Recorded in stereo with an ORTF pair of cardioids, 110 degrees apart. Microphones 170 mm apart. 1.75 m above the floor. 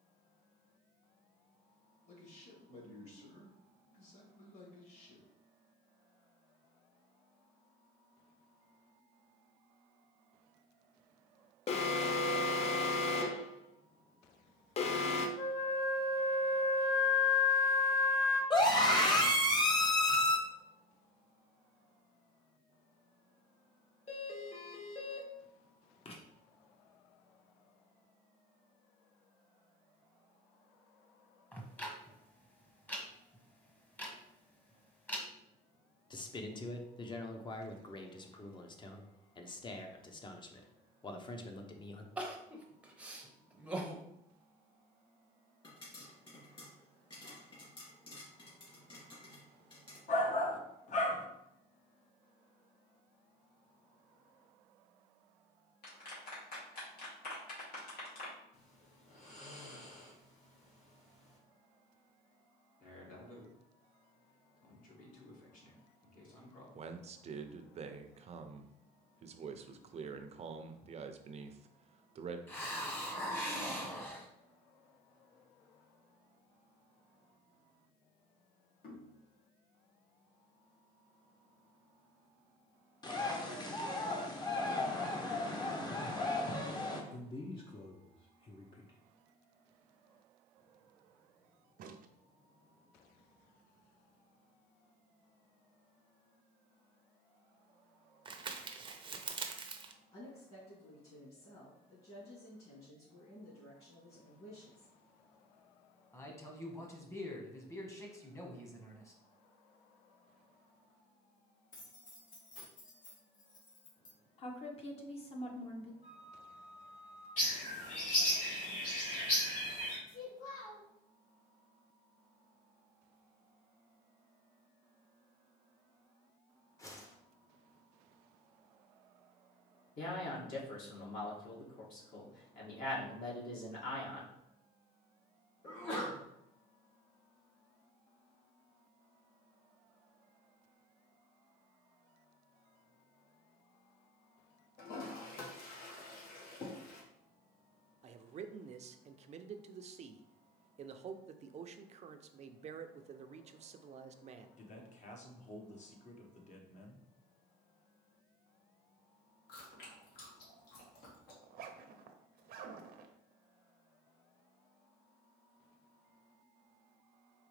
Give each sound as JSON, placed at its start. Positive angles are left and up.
{"t": 2.1, "sound": "a man speaking", "azimuth_deg": 45, "distance_m": 2.5}
{"t": 11.7, "sound": "an alarm", "azimuth_deg": 40, "distance_m": 0.6}
{"t": 15.4, "sound": "a flute", "azimuth_deg": 60, "distance_m": 1.1}
{"t": 18.5, "sound": "a scream", "azimuth_deg": 25, "distance_m": 1.4}
{"t": 24.1, "sound": "a doorbell", "azimuth_deg": 35, "distance_m": 1.3}
{"t": 26.1, "sound": "writing", "azimuth_deg": 35, "distance_m": 1.0}
{"t": 31.5, "sound": "ticking", "azimuth_deg": 10, "distance_m": 1.1}
{"t": 36.1, "sound": "a man speaking", "azimuth_deg": 30, "distance_m": 0.8}
{"t": 42.2, "sound": "crying", "azimuth_deg": -10, "distance_m": 0.8}
{"t": 45.6, "sound": "a pop", "azimuth_deg": 30, "distance_m": 2.5}
{"t": 50.1, "sound": "a shout", "azimuth_deg": 45, "distance_m": 1.1}
{"t": 55.8, "sound": "a clap", "azimuth_deg": 70, "distance_m": 2.5}
{"t": 58.5, "sound": "snoring", "azimuth_deg": 40, "distance_m": 1.8}
{"t": 62.8, "sound": "a man speaking", "azimuth_deg": 55, "distance_m": 2.0}
{"t": 66.8, "sound": "a man speaking", "azimuth_deg": -40, "distance_m": 0.6}
{"t": 72.5, "sound": "a hiss", "azimuth_deg": 15, "distance_m": 1.3}
{"t": 78.8, "sound": "knocking", "azimuth_deg": 65, "distance_m": 2.5}
{"t": 83.0, "sound": "a bird", "azimuth_deg": 25, "distance_m": 0.9}
{"t": 87.1, "sound": "a man speaking", "azimuth_deg": 30, "distance_m": 0.7}
{"t": 91.8, "sound": "a crack", "azimuth_deg": -55, "distance_m": 0.5}
{"t": 98.2, "sound": "crumpling", "azimuth_deg": -30, "distance_m": 0.6}
{"t": 100.1, "sound": "a woman speaking", "azimuth_deg": 35, "distance_m": 2.5}
{"t": 106.1, "sound": "a man speaking", "azimuth_deg": 15, "distance_m": 1.3}
{"t": 111.7, "sound": "keys jangling", "azimuth_deg": 55, "distance_m": 2.0}
{"t": 114.4, "sound": "a woman speaking", "azimuth_deg": 35, "distance_m": 1.1}
{"t": 116.0, "sound": "a flute", "azimuth_deg": 55, "distance_m": 1.9}
{"t": 117.4, "sound": "a bird", "azimuth_deg": 50, "distance_m": 2.5}
{"t": 120.1, "sound": "a child speaking", "azimuth_deg": 55, "distance_m": 2.0}
{"t": 126.8, "sound": "a whoosh", "azimuth_deg": 20, "distance_m": 0.9}
{"t": 130.0, "sound": "a man speaking", "azimuth_deg": 55, "distance_m": 2.0}
{"t": 135.6, "sound": "a sneeze", "azimuth_deg": 40, "distance_m": 2.0}
{"t": 144.8, "sound": "a toilet flushing", "azimuth_deg": 60, "distance_m": 1.4}
{"t": 148.0, "sound": "a man speaking", "azimuth_deg": -40, "distance_m": 0.5}
{"t": 154.6, "sound": "a man speaking", "azimuth_deg": 45, "distance_m": 1.2}
{"t": 159.5, "sound": "chewing", "azimuth_deg": 70, "distance_m": 1.9}
{"t": 161.4, "sound": "a zipper", "azimuth_deg": -65, "distance_m": 0.7}